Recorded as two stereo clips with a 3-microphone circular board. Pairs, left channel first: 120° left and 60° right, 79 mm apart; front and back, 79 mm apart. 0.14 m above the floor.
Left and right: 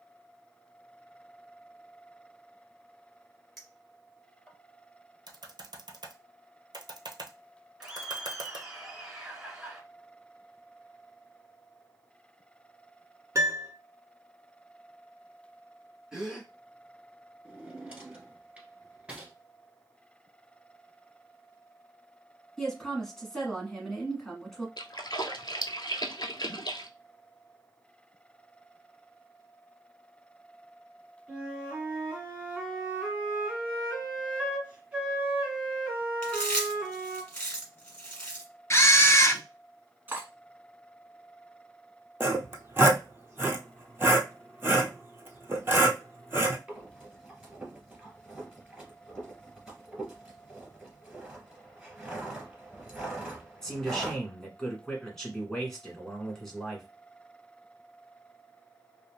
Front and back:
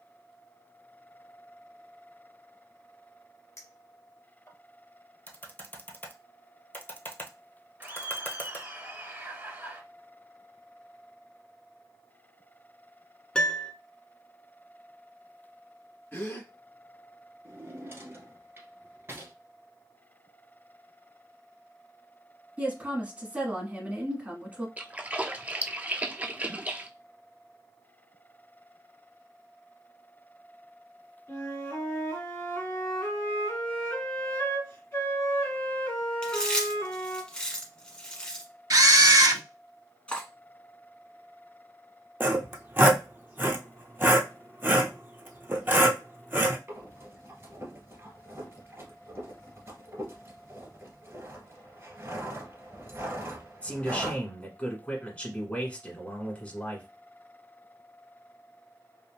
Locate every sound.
3.6 s a clink: 30° left, 1.6 m
5.3 s typing on a keyboard: 60° right, 0.9 m
7.8 s laughter: 140° right, 1.4 m
13.3 s a piano: 70° right, 0.5 m
16.1 s a gasp: 10° left, 1.1 m
17.4 s a drawer: 130° right, 1.6 m
22.6 s a woman speaking: 165° right, 1.1 m
24.8 s a splash: 115° left, 0.5 m
31.3 s a flute: 5° left, 2 m
36.2 s chewing: 60° left, 1.4 m
38.7 s a camera shutter: 165° left, 0.6 m
40.1 s cutlery clinking: 50° right, 0.7 m
42.2 s sawing: 120° right, 0.8 m
46.7 s breathing: 140° right, 2 m
53.6 s a man speaking: 45° left, 1.4 m